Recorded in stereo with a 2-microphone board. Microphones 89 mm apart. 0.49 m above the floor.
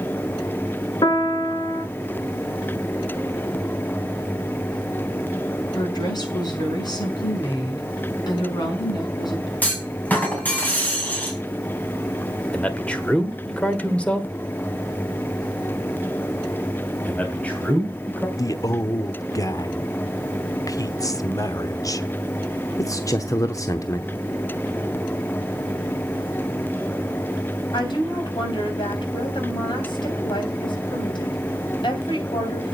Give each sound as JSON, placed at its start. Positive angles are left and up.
{"t": 1.0, "sound": "a piano", "side_deg": 60, "distance_m": 1.7}
{"t": 5.8, "sound": "a woman speaking", "side_deg": 55, "distance_m": 5.5}
{"t": 9.6, "sound": "a clunk", "side_deg": 20, "distance_m": 4.0}
{"t": 12.5, "sound": "a man speaking", "side_deg": 15, "distance_m": 1.8}
{"t": 17.1, "sound": "a man speaking", "side_deg": 15, "distance_m": 2.5}
{"t": 18.4, "sound": "a man speaking", "side_deg": 40, "distance_m": 0.9}
{"t": 22.8, "sound": "a man speaking", "side_deg": 40, "distance_m": 0.8}
{"t": 27.7, "sound": "a woman speaking", "side_deg": 65, "distance_m": 3.5}